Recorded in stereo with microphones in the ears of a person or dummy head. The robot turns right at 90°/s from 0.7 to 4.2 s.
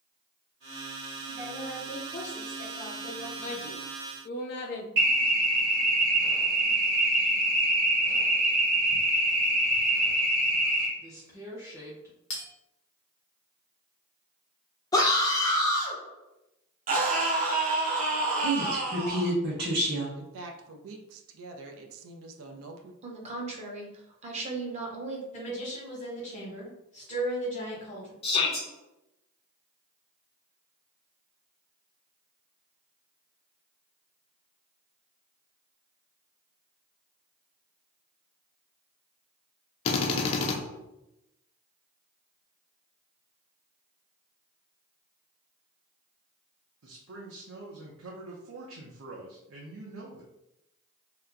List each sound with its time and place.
1.3 s a woman speaking: 25° right, 0.8 m; by 3.3 s 155° left, 0.8 m
3.4 s a woman speaking: 40° left, 0.9 m; by 4.9 s 115° left, 0.9 m
5.0 s an alarm: 60° right (ahead or behind), 1.7 m
11.0 s a woman speaking: 5° right (ahead or behind), 0.6 m
12.3 s a bell: 45° left (ahead or behind), 1.0 m
14.9 s a scream: 25° left (ahead or behind), 0.9 m
16.9 s a scream: 40° right (ahead or behind), 0.7 m
18.4 s a woman speaking: 60° right (ahead or behind), 1.2 m
20.2 s a woman speaking: 80° right, 0.7 m
23.0 s a woman speaking: 40° right (ahead or behind), 1.0 m
25.3 s a woman speaking: 45° left (ahead or behind), 1.3 m
28.2 s a shout: 35° left (ahead or behind), 0.8 m
39.9 s a drill: 35° left (ahead or behind), 0.6 m
46.8 s a man speaking: 70° right (ahead or behind), 0.7 m